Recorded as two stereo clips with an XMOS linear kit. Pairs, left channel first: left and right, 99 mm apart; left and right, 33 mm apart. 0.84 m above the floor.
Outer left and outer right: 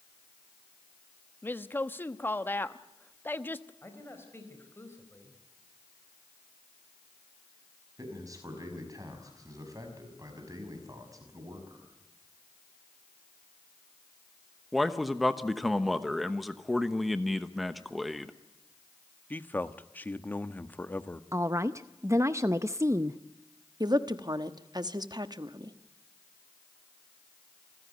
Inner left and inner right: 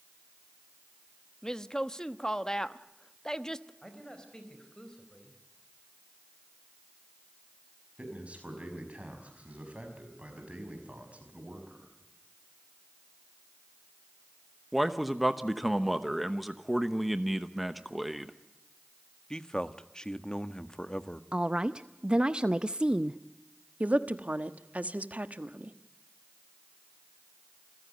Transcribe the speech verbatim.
Missus Kosu called out. They've just... I do not speak exclusively. Fitness for daily tasks is affected by the daily thoughts of the worker. Wife was about to become a mother and was accordingly in need of magical aid. She felt she had known him forever. All right, then I shall make a scene. He looked upon it as his patrimony.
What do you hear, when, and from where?
1.4 s a woman speaking: 20° left (ahead or behind), 1.0 m
3.8 s a man speaking: 25° left (ahead or behind), 4.5 m
8.0 s a man speaking: 35° right (ahead or behind), 5.5 m
14.7 s a man speaking: centre (ahead or behind), 1.0 m
19.3 s a man speaking: 20° left (ahead or behind), 1.1 m
21.3 s a woman speaking: 30° right (ahead or behind), 0.6 m
23.8 s a woman speaking: 45° right (ahead or behind), 1.1 m